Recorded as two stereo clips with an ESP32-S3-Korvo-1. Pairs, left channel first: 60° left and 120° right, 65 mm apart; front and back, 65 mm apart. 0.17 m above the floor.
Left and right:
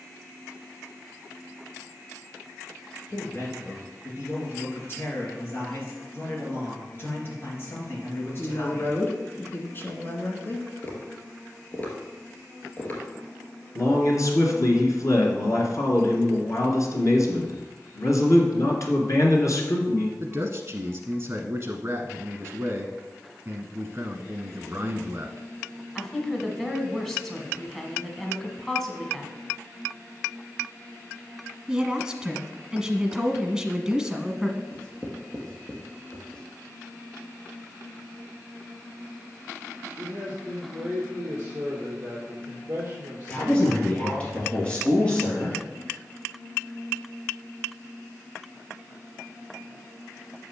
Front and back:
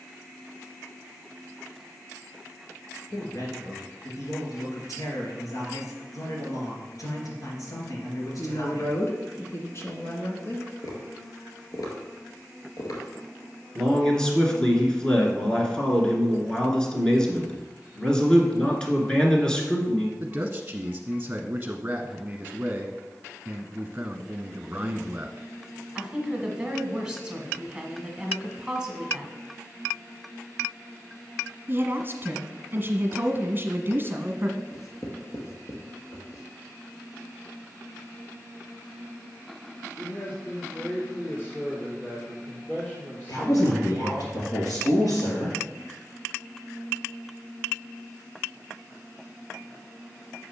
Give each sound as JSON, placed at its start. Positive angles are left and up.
{"t": 3.1, "sound": "a man speaking", "azimuth_deg": 15, "distance_m": 2.5}
{"t": 8.4, "sound": "a woman speaking", "azimuth_deg": 20, "distance_m": 1.9}
{"t": 10.8, "sound": "tapping", "azimuth_deg": 0, "distance_m": 2.0}
{"t": 13.8, "sound": "a man speaking", "azimuth_deg": 75, "distance_m": 2.0}
{"t": 20.2, "sound": "a man speaking", "azimuth_deg": -130, "distance_m": 1.2}
{"t": 25.9, "sound": "a woman speaking", "azimuth_deg": 130, "distance_m": 1.5}
{"t": 31.7, "sound": "a woman speaking", "azimuth_deg": 170, "distance_m": 1.1}
{"t": 34.7, "sound": "writing", "azimuth_deg": -10, "distance_m": 1.5}
{"t": 40.0, "sound": "a man speaking", "azimuth_deg": -55, "distance_m": 2.5}
{"t": 43.3, "sound": "a woman speaking", "azimuth_deg": -10, "distance_m": 3.0}